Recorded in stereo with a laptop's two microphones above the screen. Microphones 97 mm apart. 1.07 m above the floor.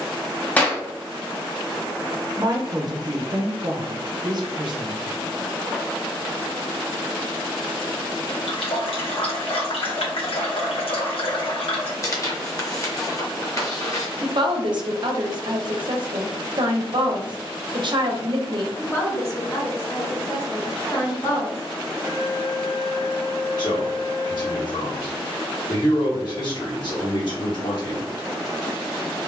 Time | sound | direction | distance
0.6 | a clap | 15° left (ahead or behind) | 0.9 m
2.4 | a woman speaking | 45° right (ahead or behind) | 0.5 m
8.5 | a running tap | 70° left (ahead or behind) | 0.9 m
12.0 | tearing paper | 35° left (ahead or behind) | 0.5 m
14.2 | a woman speaking | 55° right (ahead or behind) | 0.6 m
18.8 | a woman speaking | 30° left (ahead or behind) | 0.8 m
22.0 | a flute | 15° left (ahead or behind) | 0.7 m
23.6 | a man speaking | 55° left (ahead or behind) | 1.6 m